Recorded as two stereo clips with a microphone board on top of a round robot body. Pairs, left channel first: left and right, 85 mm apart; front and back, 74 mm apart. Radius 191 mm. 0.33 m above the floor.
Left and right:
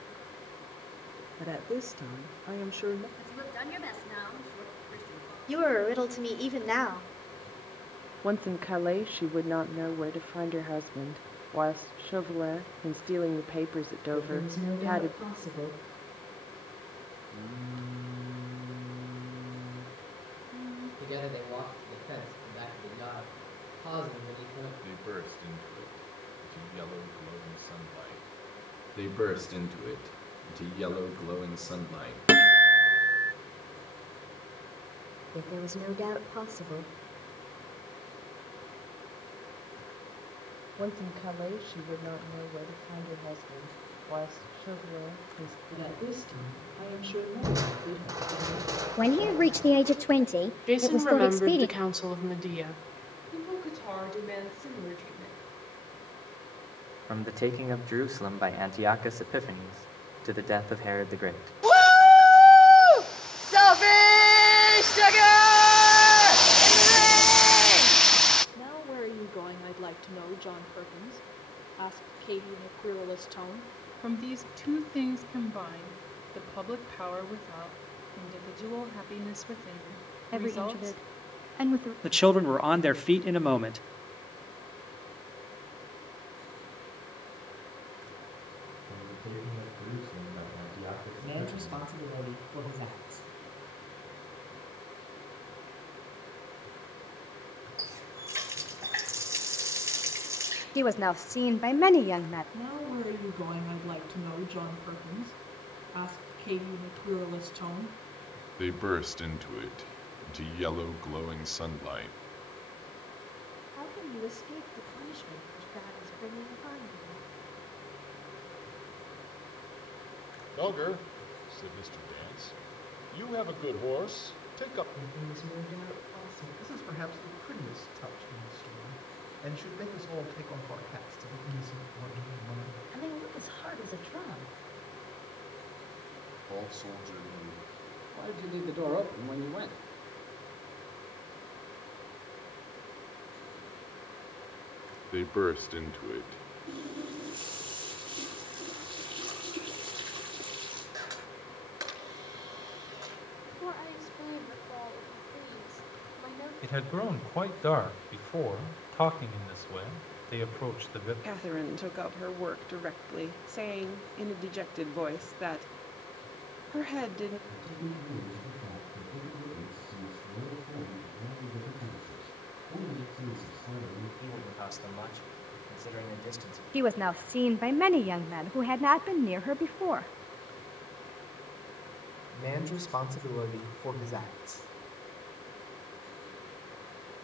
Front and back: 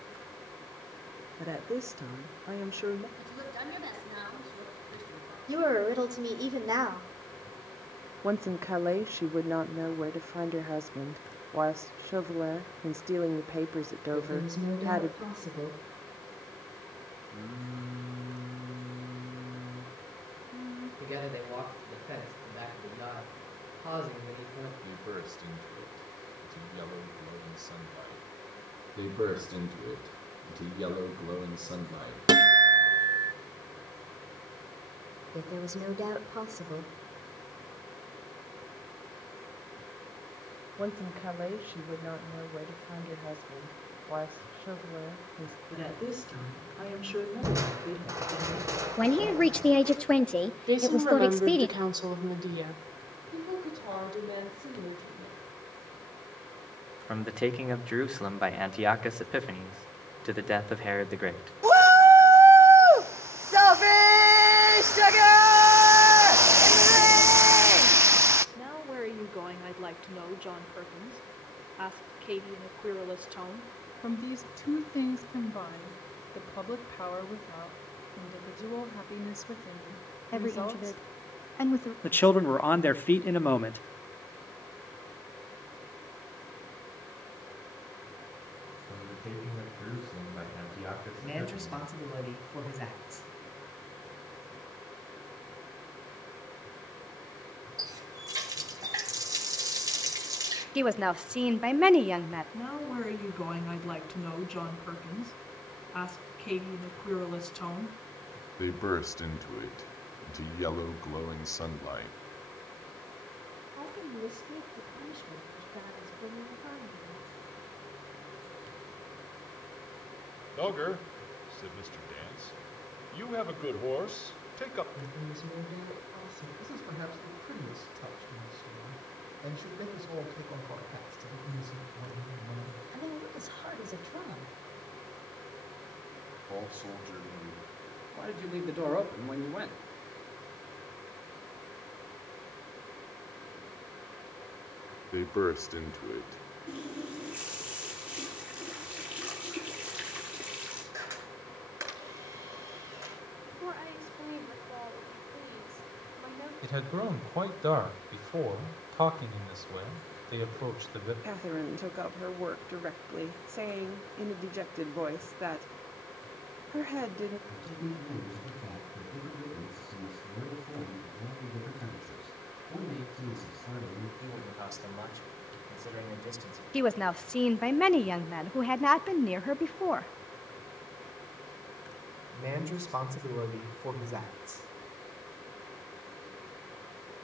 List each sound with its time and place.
1.4 s a woman speaking: 140° right, 1.8 m
3.2 s a woman speaking: 155° left, 7 m
5.5 s a woman speaking: 175° left, 2.5 m
8.2 s a woman speaking: 150° right, 1.1 m
14.1 s a woman speaking: 160° right, 8.5 m
17.3 s singing: 120° right, 3 m
21.0 s a man speaking: 130° right, 7.5 m
24.8 s a man speaking: 160° right, 2.5 m
29.0 s a man speaking: 175° left, 5.5 m
32.3 s a guitar: 160° right, 1.2 m
35.3 s a woman speaking: 145° right, 3 m
40.8 s a woman speaking: 115° right, 2.5 m
45.7 s a woman speaking: 105° right, 5.5 m
47.4 s crushing: 135° right, 1.7 m
49.0 s a man speaking: 60° left, 1.2 m
50.7 s a woman speaking: 170° right, 2.5 m
53.3 s a woman speaking: straight behind, 8.5 m
57.1 s a man speaking: 110° right, 2.0 m
61.6 s a shout: 170° left, 1.1 m
68.5 s a woman speaking: 105° left, 1.7 m
74.0 s a woman speaking: straight ahead, 1.5 m
80.3 s a woman speaking: 30° right, 1.3 m
82.0 s a man speaking: 15° right, 1.2 m
88.9 s a man speaking: 95° right, 8.5 m
91.2 s a man speaking: 95° right, 8 m
97.8 s a running tap: 145° right, 3 m
100.8 s a woman speaking: 105° left, 1.1 m
102.5 s a woman speaking: 90° right, 5 m
108.6 s a man speaking: 5° right, 1.4 m
113.8 s a woman speaking: 175° left, 4 m
120.6 s a man speaking: 70° left, 2.5 m
125.0 s a woman speaking: 165° left, 9.5 m
126.6 s a man speaking: 170° right, 7 m
132.9 s a woman speaking: 165° right, 3 m
136.5 s a man speaking: 115° right, 4.5 m
138.1 s a man speaking: 110° right, 3.5 m
145.1 s a man speaking: 25° left, 1.2 m
146.7 s a running tap: 110° right, 7.5 m
150.9 s a camera shutter: 135° right, 6 m
153.4 s a woman speaking: 125° left, 2.5 m
156.6 s a man speaking: 150° left, 2.5 m
161.2 s a woman speaking: 165° right, 1.6 m
167.5 s a man speaking: 95° right, 6 m
174.2 s a man speaking: 135° left, 4 m
176.7 s a woman speaking: 65° right, 1.1 m
182.3 s a man speaking: 140° left, 3 m